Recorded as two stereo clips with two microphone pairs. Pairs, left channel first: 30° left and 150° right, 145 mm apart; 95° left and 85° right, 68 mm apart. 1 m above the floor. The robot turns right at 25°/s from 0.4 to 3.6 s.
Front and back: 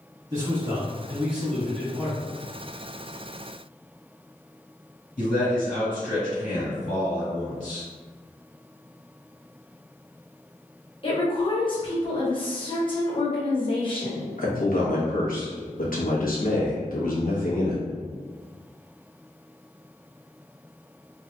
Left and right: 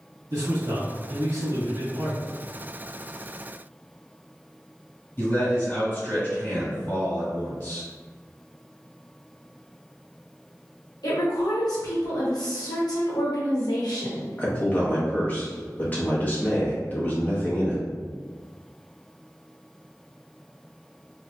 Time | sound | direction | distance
0.3 | a man speaking | 85° right | 1.5 m
5.2 | a man speaking | 40° left | 1.9 m
11.0 | a woman speaking | 85° left | 1.1 m
14.4 | a man speaking | 25° left | 1.1 m